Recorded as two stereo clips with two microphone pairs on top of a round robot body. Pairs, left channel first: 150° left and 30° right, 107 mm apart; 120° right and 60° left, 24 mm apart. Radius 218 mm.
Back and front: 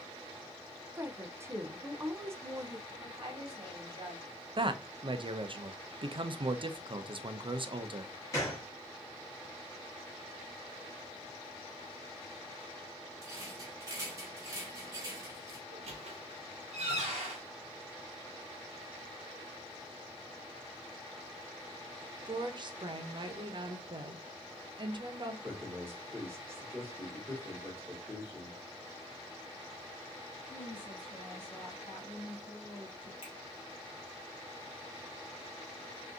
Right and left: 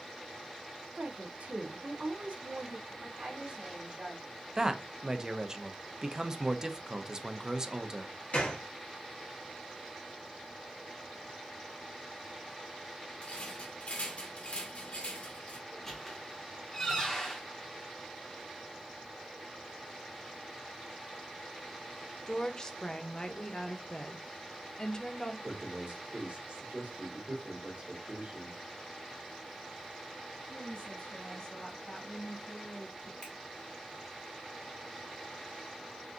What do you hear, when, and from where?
0.9 s a woman speaking: 40° left, 0.7 m
2.9 s a woman speaking: 15° left, 2.5 m
4.6 s a man speaking: 5° right, 0.7 m
8.3 s a gunshot: 145° right, 1.3 m
13.2 s a rattle: 95° right, 0.8 m
15.7 s a squeak: 50° right, 0.7 m
22.3 s a woman speaking: 65° right, 0.9 m
25.4 s a man speaking: 45° left, 2 m
30.5 s a woman speaking: 170° right, 3.5 m
33.2 s a finger snap: 170° right, 1.8 m